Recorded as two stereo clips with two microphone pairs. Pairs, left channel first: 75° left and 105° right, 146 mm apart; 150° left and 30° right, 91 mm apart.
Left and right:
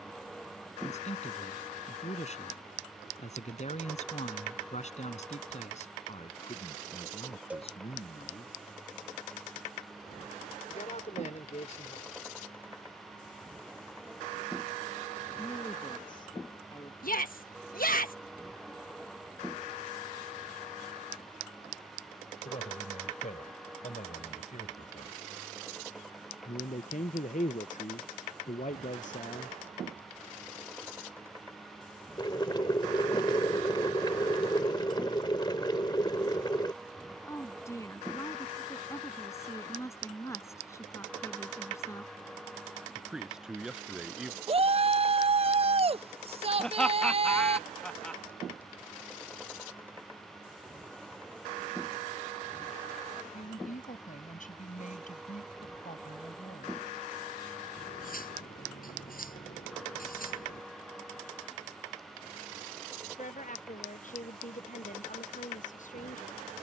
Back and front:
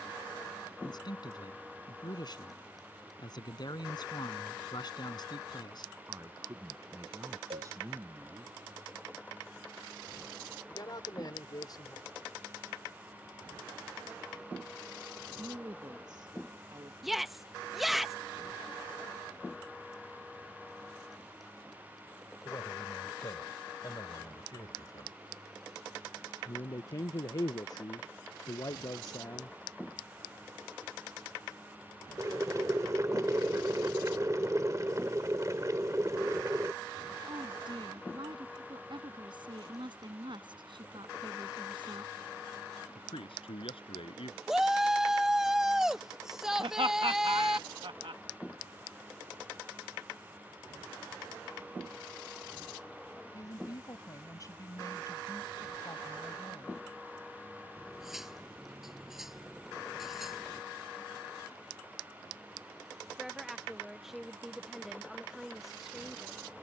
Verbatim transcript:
Instinctively and foolishly, as the Gadarian swarm rushed down a steep place, I couldn't think like this, you know. Get out the man and give some help. Merely this. I will... Yes! Yes! Together we made trail, and then went into field with them. And when they came to the hazel tree, the white dove sang, "Oh dear, why do people everywhere say unless they must?" she thought coldly to herself. The priest who yesterday evening... Woo! Savage! What an evil thing one should be made to beat that man down. Forever afterward, she would be dependent on the kindness of strangers.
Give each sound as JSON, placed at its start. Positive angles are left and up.
{"t": 0.8, "sound": "a man speaking", "azimuth_deg": 110}
{"t": 6.1, "sound": "a man speaking", "azimuth_deg": 25}
{"t": 7.5, "sound": "a cowbell", "azimuth_deg": -25}
{"t": 10.7, "sound": "a man speaking", "azimuth_deg": 110}
{"t": 15.4, "sound": "a woman speaking", "azimuth_deg": 15}
{"t": 17.0, "sound": "a shout", "azimuth_deg": 60}
{"t": 22.4, "sound": "a man speaking", "azimuth_deg": 105}
{"t": 26.4, "sound": "a man speaking", "azimuth_deg": 105}
{"t": 32.2, "sound": "boiling", "azimuth_deg": 20}
{"t": 37.3, "sound": "a woman speaking", "azimuth_deg": 5}
{"t": 43.0, "sound": "a man speaking", "azimuth_deg": 170}
{"t": 44.5, "sound": "a shout", "azimuth_deg": -110}
{"t": 46.6, "sound": "laughter", "azimuth_deg": -10}
{"t": 53.3, "sound": "a woman speaking", "azimuth_deg": 100}
{"t": 57.8, "sound": "cutlery clinking", "azimuth_deg": 60}
{"t": 63.2, "sound": "a woman speaking", "azimuth_deg": 60}